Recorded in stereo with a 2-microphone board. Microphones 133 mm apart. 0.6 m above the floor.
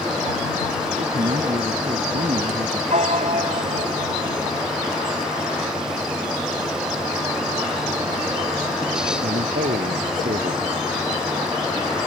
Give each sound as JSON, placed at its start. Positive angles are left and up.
{"t": 1.0, "sound": "a man speaking", "side_deg": -60}
{"t": 2.9, "sound": "a piano", "side_deg": -55}
{"t": 9.2, "sound": "a man speaking", "side_deg": -85}